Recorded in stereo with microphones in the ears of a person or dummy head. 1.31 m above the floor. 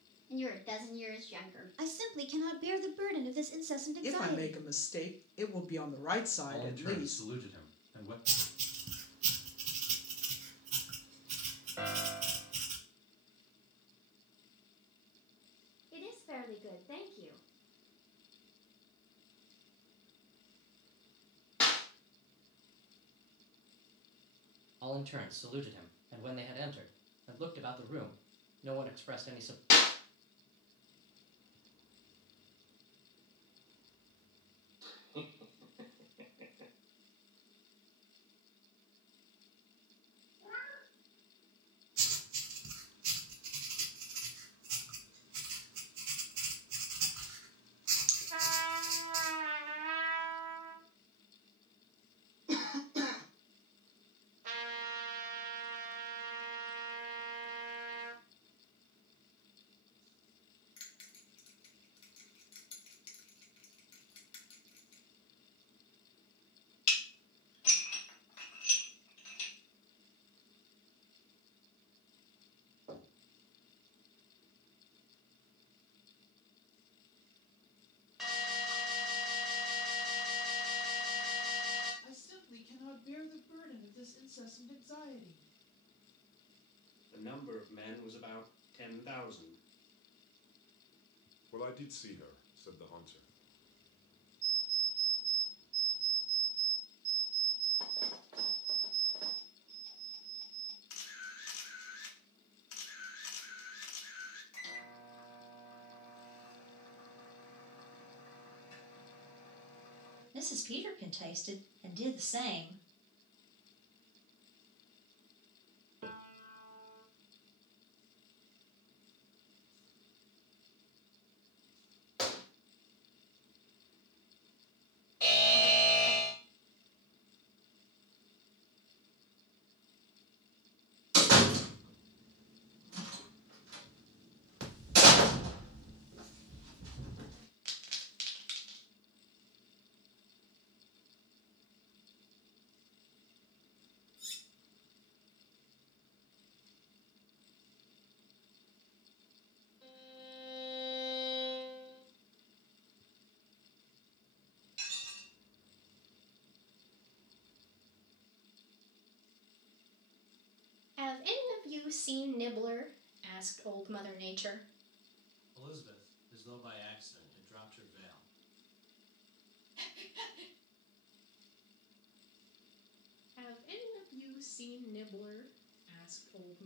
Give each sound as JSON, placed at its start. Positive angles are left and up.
{"t": 0.3, "sound": "a woman speaking", "side_deg": 20, "distance_m": 1.3}
{"t": 1.8, "sound": "a woman speaking", "side_deg": -70, "distance_m": 0.6}
{"t": 4.0, "sound": "a woman speaking", "side_deg": 15, "distance_m": 0.7}
{"t": 6.5, "sound": "a man speaking", "side_deg": 35, "distance_m": 2.0}
{"t": 8.2, "sound": "writing", "side_deg": -40, "distance_m": 0.5}
{"t": 11.8, "sound": "a piano", "side_deg": -15, "distance_m": 0.6}
{"t": 15.9, "sound": "a woman speaking", "side_deg": 20, "distance_m": 0.7}
{"t": 21.6, "sound": "a clap", "side_deg": 10, "distance_m": 1.3}
{"t": 24.8, "sound": "a man speaking", "side_deg": -40, "distance_m": 0.7}
{"t": 29.7, "sound": "a clap", "side_deg": 50, "distance_m": 1.2}
{"t": 34.8, "sound": "laughter", "side_deg": -20, "distance_m": 1.6}
{"t": 40.4, "sound": "a cat meowing", "side_deg": 35, "distance_m": 2.0}
{"t": 42.0, "sound": "writing", "side_deg": -75, "distance_m": 0.8}
{"t": 48.3, "sound": "a trumpet", "side_deg": -35, "distance_m": 0.7}
{"t": 52.5, "sound": "a cough", "side_deg": -35, "distance_m": 1.6}
{"t": 54.4, "sound": "a trumpet", "side_deg": -45, "distance_m": 0.7}
{"t": 60.8, "sound": "a bell", "side_deg": 30, "distance_m": 0.9}
{"t": 66.9, "sound": "dishes clattering", "side_deg": 40, "distance_m": 1.5}
{"t": 72.9, "sound": "knocking", "side_deg": -45, "distance_m": 1.0}
{"t": 78.2, "sound": "an alarm", "side_deg": 0, "distance_m": 1.4}
{"t": 82.0, "sound": "a woman speaking", "side_deg": 45, "distance_m": 1.3}
{"t": 87.1, "sound": "a man speaking", "side_deg": 30, "distance_m": 1.4}
{"t": 91.5, "sound": "a man speaking", "side_deg": 60, "distance_m": 0.7}
{"t": 94.4, "sound": "an alarm clock", "side_deg": -20, "distance_m": 0.6}
{"t": 100.9, "sound": "a camera shutter", "side_deg": 85, "distance_m": 0.8}
{"t": 104.5, "sound": "a microwave", "side_deg": 30, "distance_m": 1.6}
{"t": 110.3, "sound": "a woman speaking", "side_deg": -40, "distance_m": 1.0}
{"t": 116.0, "sound": "a piano", "side_deg": -50, "distance_m": 0.5}
{"t": 122.2, "sound": "a gunshot", "side_deg": 5, "distance_m": 1.7}
{"t": 125.2, "sound": "a buzzer", "side_deg": 15, "distance_m": 2.0}
{"t": 131.1, "sound": "a door slam", "side_deg": -70, "distance_m": 1.4}
{"t": 137.7, "sound": "a pop", "side_deg": -50, "distance_m": 0.7}
{"t": 144.2, "sound": "cutlery clinking", "side_deg": 0, "distance_m": 1.1}
{"t": 149.8, "sound": "a violin", "side_deg": 0, "distance_m": 2.0}
{"t": 154.8, "sound": "dishes clattering", "side_deg": -55, "distance_m": 1.0}
{"t": 161.0, "sound": "a woman speaking", "side_deg": -55, "distance_m": 1.1}
{"t": 165.6, "sound": "a man speaking", "side_deg": -30, "distance_m": 2.5}
{"t": 169.8, "sound": "breathing", "side_deg": -30, "distance_m": 1.2}
{"t": 173.4, "sound": "a woman speaking", "side_deg": 45, "distance_m": 0.7}